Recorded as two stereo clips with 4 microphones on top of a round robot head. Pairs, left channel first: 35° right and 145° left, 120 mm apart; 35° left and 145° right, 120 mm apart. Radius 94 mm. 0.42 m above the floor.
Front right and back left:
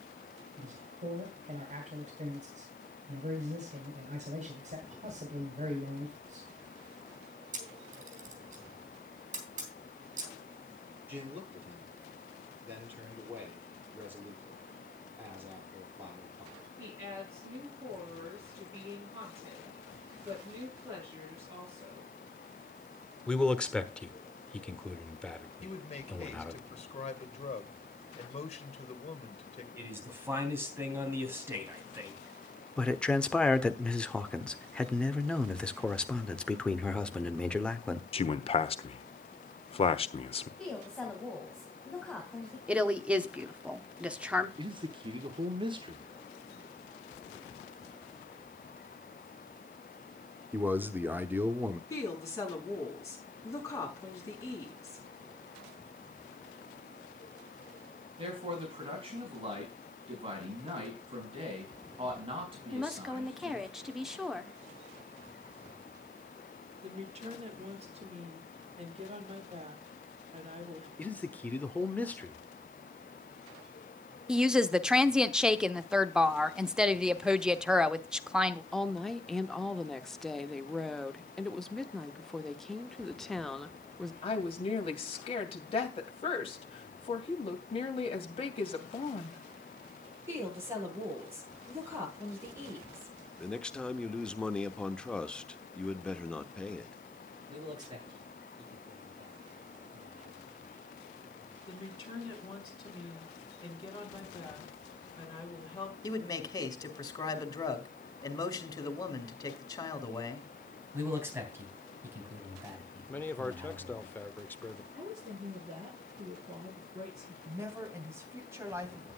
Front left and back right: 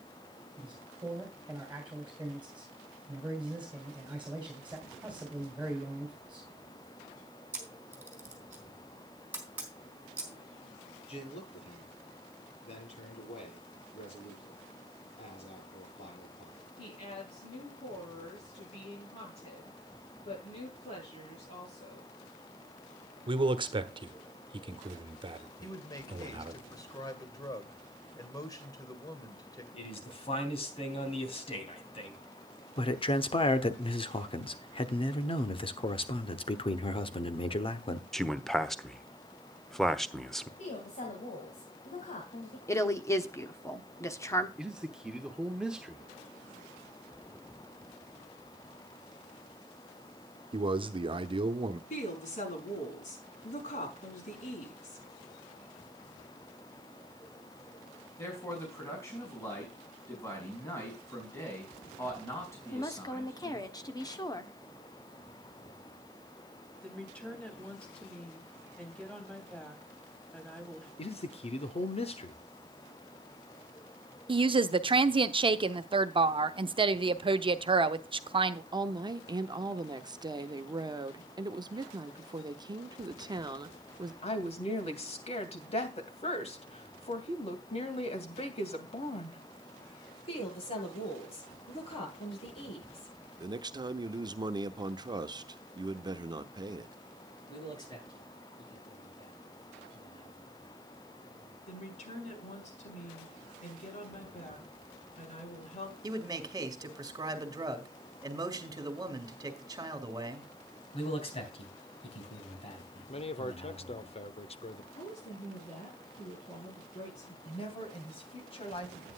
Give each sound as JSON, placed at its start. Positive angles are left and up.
{"t": 0.6, "sound": "a man speaking", "azimuth_deg": 135, "distance_m": 3.0}
{"t": 7.5, "sound": "a camera shutter", "azimuth_deg": 140, "distance_m": 4.0}
{"t": 11.1, "sound": "a man speaking", "azimuth_deg": 70, "distance_m": 9.5}
{"t": 16.8, "sound": "a woman speaking", "azimuth_deg": 75, "distance_m": 7.5}
{"t": 23.3, "sound": "a man speaking", "azimuth_deg": -115, "distance_m": 1.4}
{"t": 25.6, "sound": "a man speaking", "azimuth_deg": -20, "distance_m": 2.5}
{"t": 29.7, "sound": "a man speaking", "azimuth_deg": 75, "distance_m": 3.5}
{"t": 32.8, "sound": "a man speaking", "azimuth_deg": 45, "distance_m": 1.3}
{"t": 38.1, "sound": "a man speaking", "azimuth_deg": -50, "distance_m": 1.2}
{"t": 40.6, "sound": "a woman speaking", "azimuth_deg": 50, "distance_m": 3.0}
{"t": 42.7, "sound": "a woman speaking", "azimuth_deg": 75, "distance_m": 1.4}
{"t": 44.6, "sound": "a man speaking", "azimuth_deg": 135, "distance_m": 1.2}
{"t": 50.5, "sound": "a man speaking", "azimuth_deg": -150, "distance_m": 1.2}
{"t": 51.9, "sound": "a woman speaking", "azimuth_deg": 30, "distance_m": 5.5}
{"t": 58.2, "sound": "a man speaking", "azimuth_deg": 100, "distance_m": 5.0}
{"t": 62.7, "sound": "a woman speaking", "azimuth_deg": 60, "distance_m": 1.6}
{"t": 66.8, "sound": "a woman speaking", "azimuth_deg": 115, "distance_m": 4.0}
{"t": 71.0, "sound": "a man speaking", "azimuth_deg": 40, "distance_m": 1.1}
{"t": 74.3, "sound": "a woman speaking", "azimuth_deg": -135, "distance_m": 1.0}
{"t": 78.7, "sound": "a woman speaking", "azimuth_deg": -120, "distance_m": 1.0}
{"t": 84.2, "sound": "a woman speaking", "azimuth_deg": 5, "distance_m": 2.5}
{"t": 90.3, "sound": "a woman speaking", "azimuth_deg": 75, "distance_m": 9.5}
{"t": 93.4, "sound": "a man speaking", "azimuth_deg": -115, "distance_m": 1.0}
{"t": 97.5, "sound": "a man speaking", "azimuth_deg": 90, "distance_m": 8.5}
{"t": 101.7, "sound": "a woman speaking", "azimuth_deg": 20, "distance_m": 5.5}
{"t": 106.0, "sound": "a man speaking", "azimuth_deg": -90, "distance_m": 2.0}
{"t": 110.9, "sound": "a man speaking", "azimuth_deg": 75, "distance_m": 3.5}
{"t": 113.1, "sound": "a man speaking", "azimuth_deg": 35, "distance_m": 1.1}
{"t": 114.9, "sound": "a woman speaking", "azimuth_deg": 85, "distance_m": 7.0}
{"t": 117.5, "sound": "a woman speaking", "azimuth_deg": 75, "distance_m": 2.5}